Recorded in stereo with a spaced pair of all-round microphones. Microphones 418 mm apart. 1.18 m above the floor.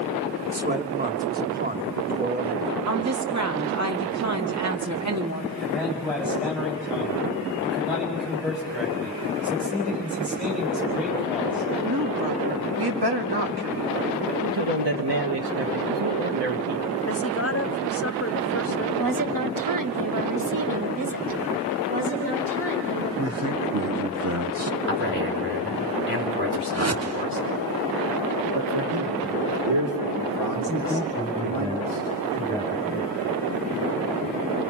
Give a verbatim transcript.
twelve months was upon it. On this ground, I decline to answer anyone. The man who had a stammering tongue, who could not even converse correctly, succeeded in sustaining this great cause. No, brother, we had better not. I told them that the man we expected was very calm. As he got up from supper the first night, was it not time they were receiving a visit? Was it not time? I think we have advanced. Not very angry, and the words are sounding towards us. But for him, here's what Francis advanced together.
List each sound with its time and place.
0.5 s a man speaking: 20° right (ahead or behind), 1.4 m
2.9 s a woman speaking: 40° right (ahead or behind), 2 m
5.6 s a man speaking: centre (ahead or behind), 7 m
11.8 s a woman speaking: 65° right (ahead or behind), 2.5 m
14.4 s a man speaking: 75° right (ahead or behind), 1.2 m
17.1 s a woman speaking: 35° left (ahead or behind), 0.6 m
19.0 s a woman speaking: 50° right (ahead or behind), 1.1 m
21.9 s a woman speaking: 20° right (ahead or behind), 8.5 m
23.2 s a man speaking: 35° right (ahead or behind), 1.0 m
24.9 s a man speaking: 30° right (ahead or behind), 4.5 m
26.7 s a whoosh: 40° right (ahead or behind), 0.6 m
28.5 s a man speaking: 80° right, 2.5 m
30.7 s a man speaking: 10° left (ahead or behind), 4 m